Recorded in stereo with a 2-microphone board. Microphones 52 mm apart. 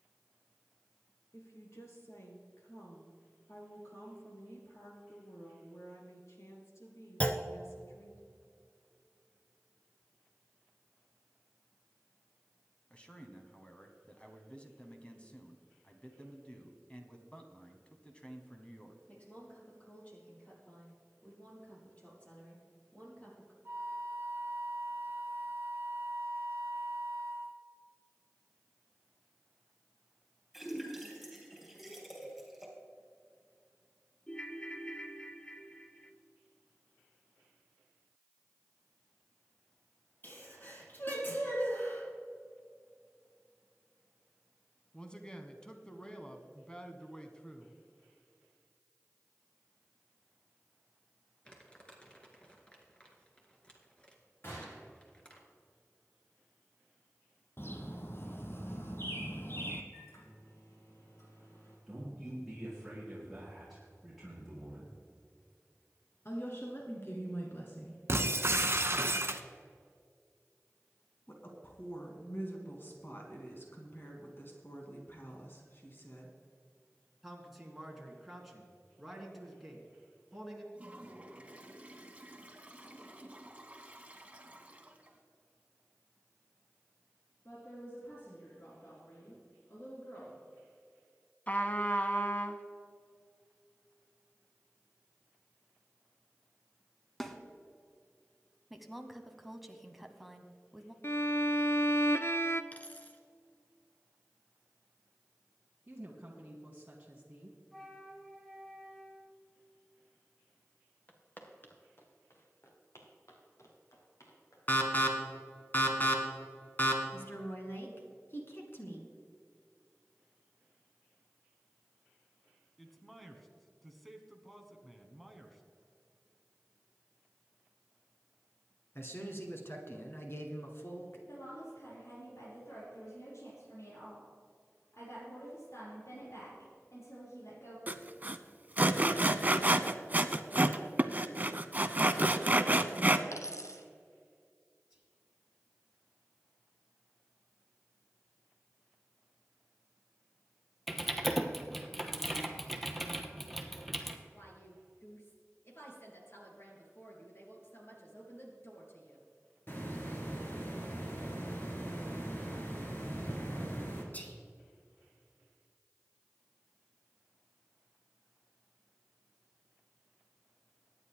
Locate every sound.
1.3 s a woman speaking: 65° left (ahead or behind), 3 m
7.2 s a clunk: 25° left (ahead or behind), 0.8 m
12.9 s a man speaking: 20° left (ahead or behind), 1.3 m
19.1 s a woman speaking: 30° left (ahead or behind), 5.5 m
23.6 s a flute: 45° right (ahead or behind), 1.2 m
30.5 s a splash: centre (ahead or behind), 3.5 m
34.3 s a ringtone: 20° left (ahead or behind), 0.7 m
40.2 s a sneeze: 40° left (ahead or behind), 5.5 m
44.9 s a man speaking: 15° left (ahead or behind), 1.2 m
51.5 s crumpling: 20° left (ahead or behind), 2 m
54.4 s a gunshot: 50° left (ahead or behind), 5 m
57.6 s a bird: 45° left (ahead or behind), 1.2 m
59.9 s a microwave: 75° left (ahead or behind), 4.5 m
61.9 s a man speaking: 5° right (ahead or behind), 4 m
66.2 s a woman speaking: 50° left (ahead or behind), 2.0 m
68.1 s breaking glass: 55° right (ahead or behind), 0.9 m
71.3 s a woman speaking: 45° left (ahead or behind), 2 m
77.2 s a man speaking: 5° right (ahead or behind), 2.5 m
80.7 s a toilet flushing: 25° right (ahead or behind), 1.2 m
87.5 s a woman speaking: 55° left (ahead or behind), 3.5 m
91.5 s a trumpet: 30° left (ahead or behind), 0.7 m
97.2 s a snare drum: centre (ahead or behind), 1.0 m
98.7 s a woman speaking: centre (ahead or behind), 1.0 m
101.0 s a violin: 55° left (ahead or behind), 0.5 m
102.7 s a dropped coin: 30° left (ahead or behind), 1.2 m
105.9 s a woman speaking: 30° right (ahead or behind), 1.5 m
107.7 s a flute: 10° left (ahead or behind), 2.5 m
111.1 s footsteps: 30° left (ahead or behind), 2 m; by 114.6 s 75° left (ahead or behind), 4.5 m
114.7 s an alarm: 35° left (ahead or behind), 1.7 m
117.1 s a woman speaking: 45° left (ahead or behind), 2 m
122.8 s a man speaking: centre (ahead or behind), 1.5 m
128.9 s a man speaking: 50° left (ahead or behind), 1.8 m
131.3 s a woman speaking: 75° left (ahead or behind), 5.5 m
137.9 s sawing: 35° right (ahead or behind), 0.5 m
143.3 s a dropped coin: 70° left (ahead or behind), 1.3 m
144.9 s whispering: 15° right (ahead or behind), 3.5 m
150.9 s typing on a keyboard: 5° left (ahead or behind), 1.1 m
154.3 s a woman speaking: 50° left (ahead or behind), 3 m
159.7 s a hiss: 45° left (ahead or behind), 2.5 m
164.1 s whispering: 30° left (ahead or behind), 1.9 m